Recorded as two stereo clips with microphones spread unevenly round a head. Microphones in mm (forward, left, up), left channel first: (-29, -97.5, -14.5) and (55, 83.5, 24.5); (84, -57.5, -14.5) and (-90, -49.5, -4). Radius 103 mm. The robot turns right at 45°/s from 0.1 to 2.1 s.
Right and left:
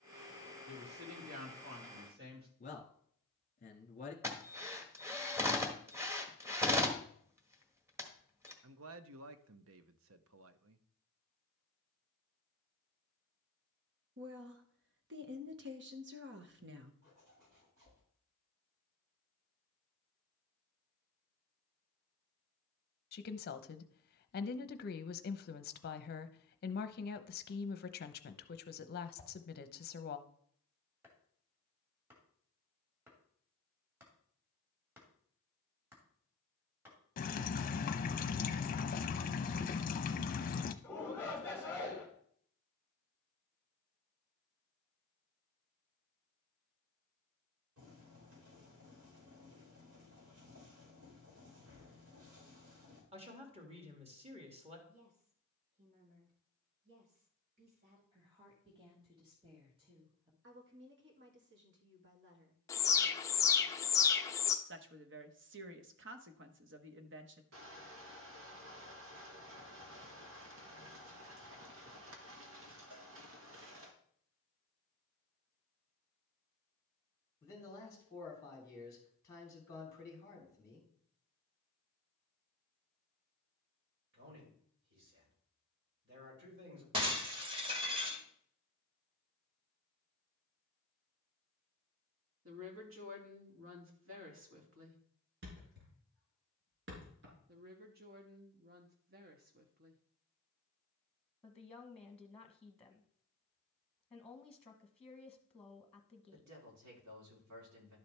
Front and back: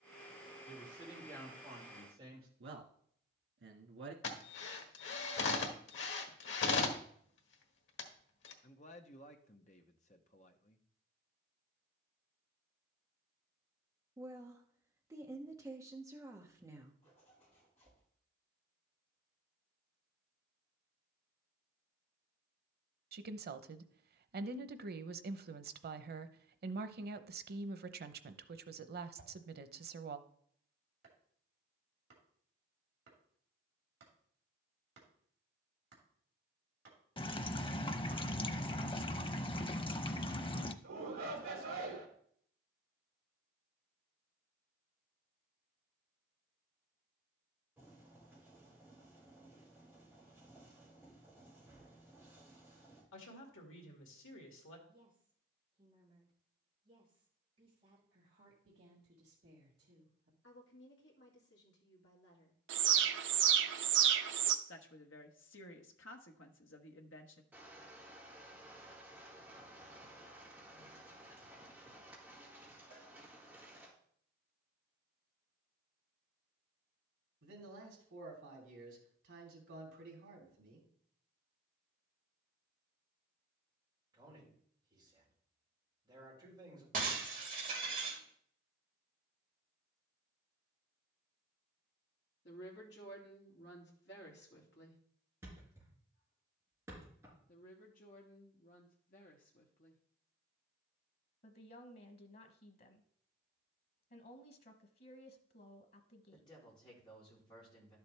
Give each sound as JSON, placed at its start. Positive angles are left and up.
{"t": 0.7, "sound": "a woman speaking", "azimuth_deg": 45, "distance_m": 2.5}
{"t": 2.6, "sound": "a man speaking", "azimuth_deg": -170, "distance_m": 1.7}
{"t": 4.2, "sound": "a drill", "azimuth_deg": -15, "distance_m": 1.4}
{"t": 8.6, "sound": "a man speaking", "azimuth_deg": 50, "distance_m": 0.7}
{"t": 14.2, "sound": "a woman speaking", "azimuth_deg": 100, "distance_m": 1.2}
{"t": 17.0, "sound": "a zipper", "azimuth_deg": 60, "distance_m": 7.0}
{"t": 23.1, "sound": "a woman speaking", "azimuth_deg": -155, "distance_m": 0.8}
{"t": 29.2, "sound": "a whoosh", "azimuth_deg": 175, "distance_m": 2.0}
{"t": 31.0, "sound": "chopping", "azimuth_deg": 140, "distance_m": 2.5}
{"t": 37.2, "sound": "dripping", "azimuth_deg": -65, "distance_m": 0.7}
{"t": 40.8, "sound": "a shout", "azimuth_deg": 165, "distance_m": 3.0}
{"t": 47.8, "sound": "boiling", "azimuth_deg": 95, "distance_m": 4.5}
{"t": 53.1, "sound": "a woman speaking", "azimuth_deg": 5, "distance_m": 2.0}
{"t": 54.9, "sound": "a woman speaking", "azimuth_deg": 115, "distance_m": 4.5}
{"t": 58.1, "sound": "a woman speaking", "azimuth_deg": 135, "distance_m": 1.8}
{"t": 60.4, "sound": "a woman speaking", "azimuth_deg": 30, "distance_m": 2.5}
{"t": 62.7, "sound": "an alarm", "azimuth_deg": 165, "distance_m": 0.7}
{"t": 64.7, "sound": "a woman speaking", "azimuth_deg": 35, "distance_m": 1.1}
{"t": 67.5, "sound": "crushing", "azimuth_deg": 95, "distance_m": 1.8}
{"t": 72.9, "sound": "a cowbell", "azimuth_deg": 60, "distance_m": 5.0}
{"t": 77.4, "sound": "a man speaking", "azimuth_deg": 170, "distance_m": 3.0}
{"t": 84.1, "sound": "a man speaking", "azimuth_deg": 105, "distance_m": 5.5}
{"t": 86.9, "sound": "breaking glass", "azimuth_deg": 125, "distance_m": 2.0}
{"t": 92.5, "sound": "a woman speaking", "azimuth_deg": 40, "distance_m": 2.5}
{"t": 95.4, "sound": "a thud", "azimuth_deg": 100, "distance_m": 4.0}
{"t": 97.5, "sound": "a woman speaking", "azimuth_deg": 25, "distance_m": 0.9}
{"t": 101.4, "sound": "a woman speaking", "azimuth_deg": -35, "distance_m": 1.2}
{"t": 106.3, "sound": "a man speaking", "azimuth_deg": 65, "distance_m": 3.5}